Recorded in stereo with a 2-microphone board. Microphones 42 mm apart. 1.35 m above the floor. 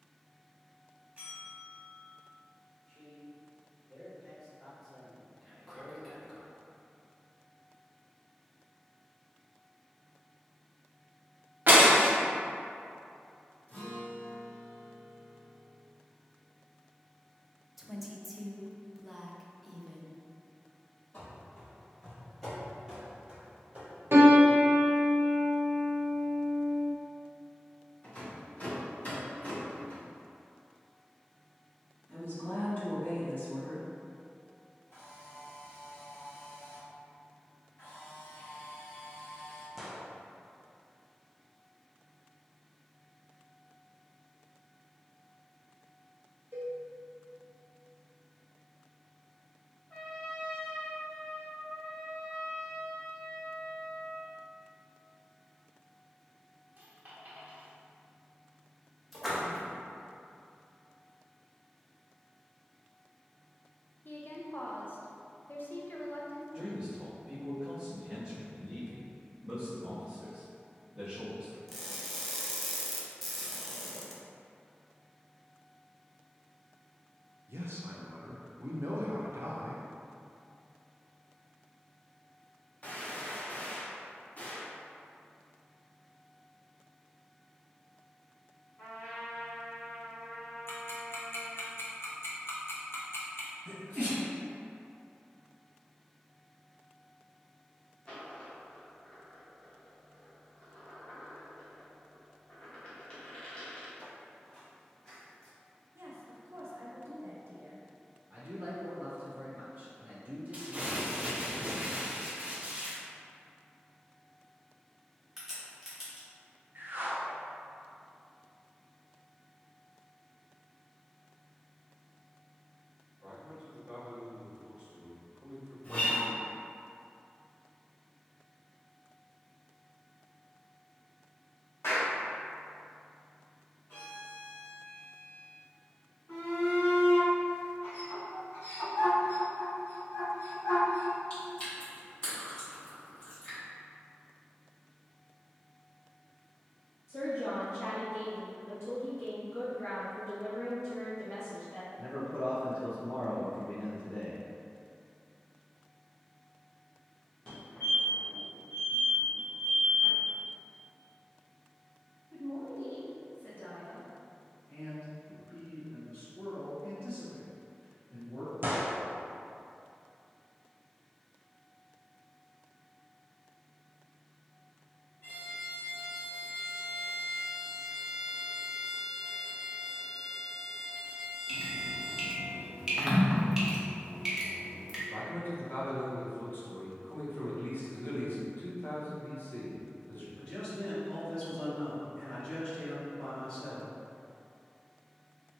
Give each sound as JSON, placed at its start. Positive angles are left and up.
{"t": 1.2, "sound": "a bell", "side_deg": -25, "distance_m": 1.0}
{"t": 2.9, "sound": "a man speaking", "side_deg": 0, "distance_m": 1.3}
{"t": 5.4, "sound": "whispering", "side_deg": 0, "distance_m": 1.4}
{"t": 11.7, "sound": "breaking glass", "side_deg": -45, "distance_m": 0.6}
{"t": 13.7, "sound": "a guitar", "side_deg": 40, "distance_m": 1.9}
{"t": 17.8, "sound": "a woman speaking", "side_deg": -5, "distance_m": 0.5}
{"t": 21.1, "sound": "running footsteps", "side_deg": 40, "distance_m": 1.9}
{"t": 24.1, "sound": "a piano", "side_deg": -70, "distance_m": 0.6}
{"t": 28.0, "sound": "a rattle", "side_deg": 35, "distance_m": 1.0}
{"t": 32.1, "sound": "a woman speaking", "side_deg": 45, "distance_m": 1.6}
{"t": 34.9, "sound": "a camera shutter", "side_deg": 75, "distance_m": 1.7}
{"t": 39.8, "sound": "a gunshot", "side_deg": -5, "distance_m": 0.5}
{"t": 46.5, "sound": "a cowbell", "side_deg": -55, "distance_m": 0.6}
{"t": 49.9, "sound": "a trumpet", "side_deg": 20, "distance_m": 0.7}
{"t": 56.8, "sound": "a dropped coin", "side_deg": -40, "distance_m": 1.0}
{"t": 59.1, "sound": "a splash", "side_deg": 0, "distance_m": 1.0}
{"t": 64.0, "sound": "a woman speaking", "side_deg": 50, "distance_m": 0.5}
{"t": 66.5, "sound": "a man speaking", "side_deg": -15, "distance_m": 0.8}
{"t": 71.7, "sound": "crushing", "side_deg": 0, "distance_m": 0.5}
{"t": 77.5, "sound": "a man speaking", "side_deg": -80, "distance_m": 0.6}
{"t": 82.8, "sound": "a gunshot", "side_deg": 35, "distance_m": 0.6}
{"t": 88.8, "sound": "a trumpet", "side_deg": 75, "distance_m": 1.2}
{"t": 90.7, "sound": "ticking", "side_deg": 65, "distance_m": 0.5}
{"t": 93.7, "sound": "a sneeze", "side_deg": 80, "distance_m": 1.8}
{"t": 98.1, "sound": "a dropped coin", "side_deg": 25, "distance_m": 1.0}
{"t": 104.0, "sound": "footsteps", "side_deg": 35, "distance_m": 1.8}
{"t": 106.0, "sound": "a woman speaking", "side_deg": -75, "distance_m": 0.7}
{"t": 108.3, "sound": "a man speaking", "side_deg": -40, "distance_m": 0.7}
{"t": 110.5, "sound": "crumpling", "side_deg": -30, "distance_m": 0.7}
{"t": 115.4, "sound": "a crack", "side_deg": -10, "distance_m": 1.1}
{"t": 116.8, "sound": "a whoosh", "side_deg": -50, "distance_m": 0.5}
{"t": 123.2, "sound": "a man speaking", "side_deg": -30, "distance_m": 0.9}
{"t": 125.8, "sound": "a guitar", "side_deg": 40, "distance_m": 0.9}
{"t": 131.8, "sound": "a clap", "side_deg": 80, "distance_m": 1.1}
{"t": 133.9, "sound": "a violin", "side_deg": 60, "distance_m": 2.0}
{"t": 136.3, "sound": "a shout", "side_deg": 80, "distance_m": 1.7}
{"t": 141.3, "sound": "chewing", "side_deg": 25, "distance_m": 1.8}
{"t": 147.1, "sound": "a woman speaking", "side_deg": 85, "distance_m": 1.6}
{"t": 152.0, "sound": "a man speaking", "side_deg": 35, "distance_m": 0.6}
{"t": 157.5, "sound": "a fire alarm", "side_deg": 20, "distance_m": 1.1}
{"t": 162.3, "sound": "a woman speaking", "side_deg": 55, "distance_m": 1.3}
{"t": 164.7, "sound": "a man speaking", "side_deg": 50, "distance_m": 1.3}
{"t": 168.6, "sound": "a gunshot", "side_deg": -50, "distance_m": 0.5}
{"t": 175.2, "sound": "a violin", "side_deg": 50, "distance_m": 0.9}
{"t": 181.5, "sound": "dripping", "side_deg": -10, "distance_m": 0.8}
{"t": 185.1, "sound": "a man speaking", "side_deg": 50, "distance_m": 0.9}
{"t": 190.4, "sound": "a man speaking", "side_deg": 25, "distance_m": 1.5}